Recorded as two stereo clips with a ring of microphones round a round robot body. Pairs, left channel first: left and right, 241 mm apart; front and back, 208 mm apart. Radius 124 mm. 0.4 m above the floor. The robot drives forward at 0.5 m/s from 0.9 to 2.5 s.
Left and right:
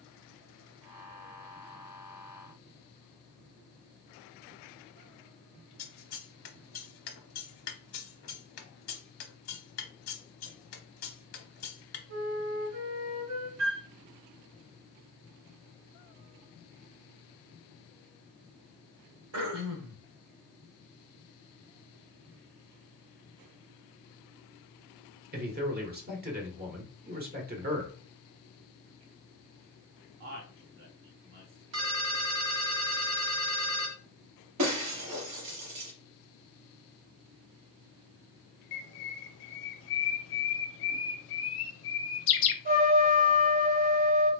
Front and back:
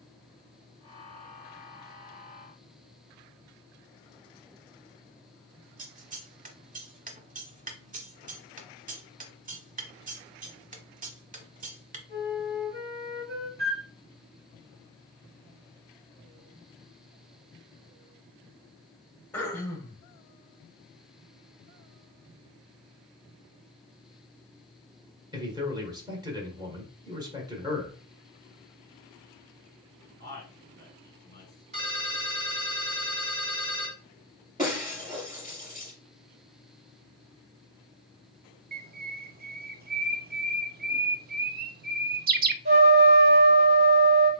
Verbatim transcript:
If he thoroughly respected any woman, he respected her.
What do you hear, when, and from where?
5.8 s scissors: 125° left, 0.9 m
12.1 s a flute: 70° right, 1.3 m
13.6 s a flute: 130° right, 0.5 m
19.3 s throat clearing: 85° right, 1.2 m
25.3 s a man speaking: 115° right, 1.3 m
30.2 s a man speaking: 75° right, 2.0 m
31.7 s a ringtone: 120° right, 2 m
34.6 s breaking glass: 105° right, 1.8 m
38.7 s a bird: 130° left, 0.5 m
42.6 s a trumpet: 130° right, 2.0 m